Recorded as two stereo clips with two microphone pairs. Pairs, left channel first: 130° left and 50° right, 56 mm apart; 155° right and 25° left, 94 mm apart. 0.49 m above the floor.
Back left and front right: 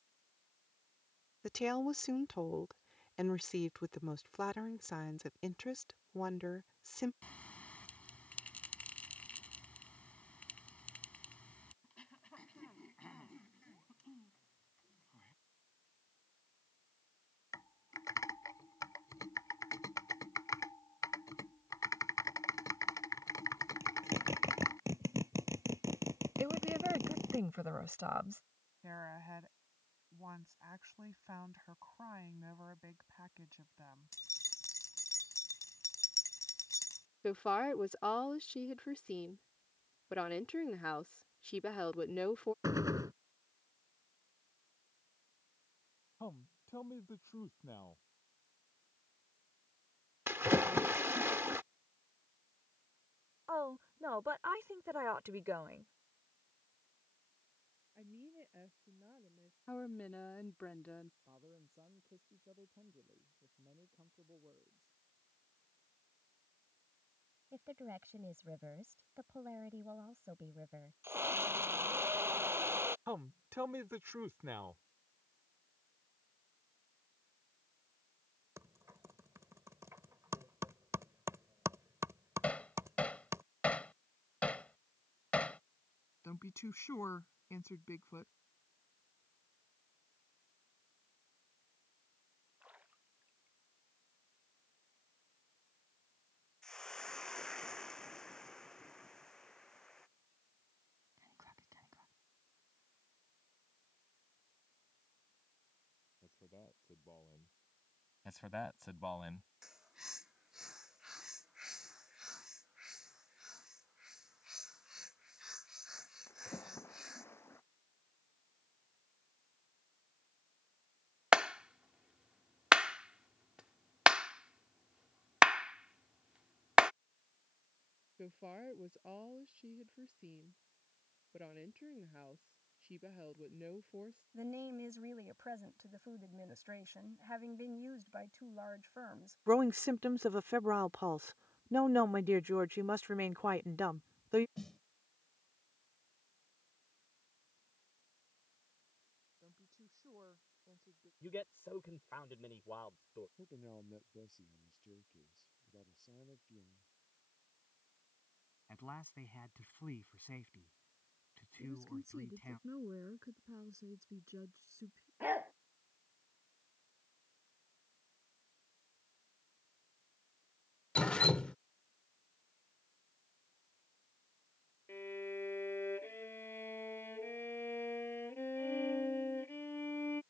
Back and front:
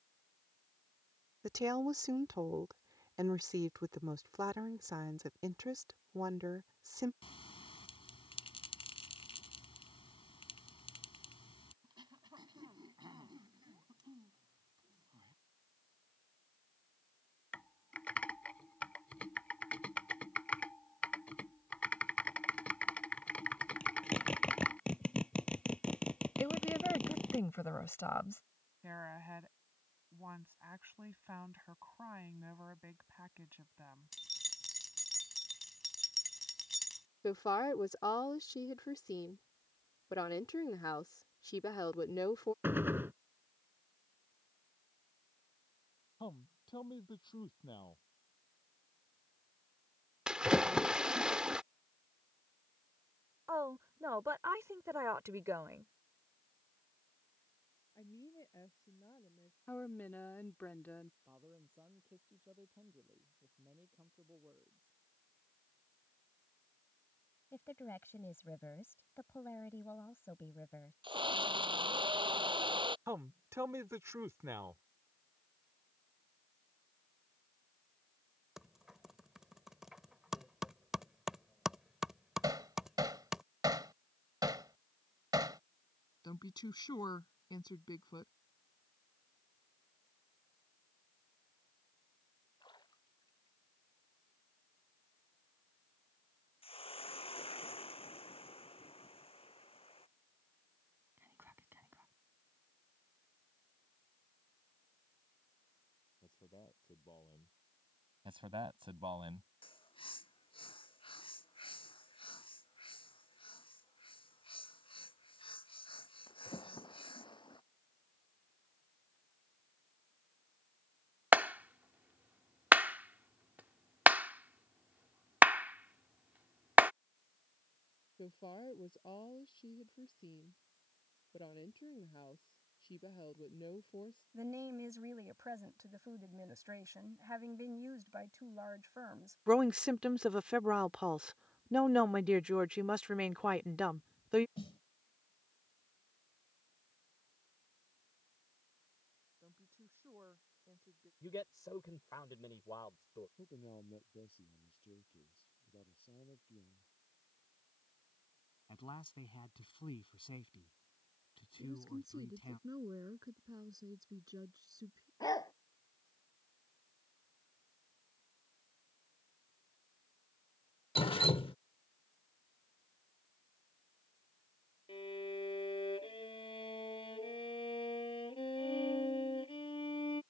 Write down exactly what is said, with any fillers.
The tale was soon told, and received with the most flattering signs of interest, wonder, sympathy. It would be a very good thing for the Rostovs. Sarah had once actually found her crying over a big package of them. So far it was all as she had foreseen, but on entering the house she beheld what no for- Come, tell me the truth now. Oh, no, but I think that I ought to be going. I mean it as synonymous. Our Minna and Brenda and father and son kissed each other tenderly with many comfortable words. If the direction is reversed, the polarity will also be reversed. Come, tell me the truth now. Don't be too sure, answered Bigfoot. Kenny Crockett, Kenny Crockett. That's for that, said Ballin. That's for that, said Ballin. So far it was all as she had foreseen, but on entering the house she beheld what no force... The name is really a present to the Food Administration, having been used by two large firms. Growing symptoms of a febrile pulse. No, no, my dear George, you must remain quiet and dumb. Though you... Don't be too sure, answered Big... You get so confounded many wild stories. Hopenhall met Bessie on the staircase, without a sign of feeling. At last they had to flee for safety, to two or three towns. Nowhere could the Palisades be judged superior.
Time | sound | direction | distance
1.4 | a woman speaking | 50° left | ?
7.2 | a bell | 165° right | ?
11.8 | throat clearing | 60° left | ?
17.5 | typing on a keyboard | 130° left | ?
23.8 | a zipper | 75° right | ?
26.4 | a woman speaking | 95° right | ?
28.8 | a woman speaking | 40° right | ?
34.1 | keys jangling | 110° left | ?
37.2 | a woman speaking | 170° right | ?
42.6 | a gunshot | 45° right | ?
46.2 | a man speaking | 165° left | ?
50.3 | a splash | 50° right | ?
53.5 | a woman speaking | 30° right | ?
58.0 | a woman speaking | 105° right | ?
59.7 | a woman speaking | 155° left | ?
61.2 | a man speaking | 45° right | ?
67.5 | a woman speaking | 90° right | ?
71.0 | a scream | 5° right | ?
73.1 | a man speaking | 25° right | ?
78.6 | typing on a keyboard | 60° right | ?
82.4 | hammering | 65° left | ?
86.2 | a woman speaking | 165° left | ?
92.6 | a splash | 115° right | ?
96.6 | a hiss | 150° right | ?
101.2 | whispering | 40° right | ?
106.2 | a man speaking | 170° left | ?
108.2 | a man speaking | 40° left | ?
109.6 | a bird | 130° right | ?
116.3 | a splash | 170° left | ?
121.3 | a clap | 5° right | ?
128.2 | a woman speaking | 120° right | ?
134.3 | a woman speaking | 30° right | ?
139.5 | a woman speaking | 50° right | ?
144.6 | a snare drum | 150° right | ?
149.4 | a woman speaking | 40° right | ?
151.2 | a man speaking | 170° left | ?
153.4 | a man speaking | 145° right | ?
158.7 | a man speaking | 175° right | ?
161.6 | a woman speaking | 25° right | ?
165.2 | a dog barking | 105° right | ?
170.9 | dripping | 160° right | ?
174.9 | a violin | straight behind | ?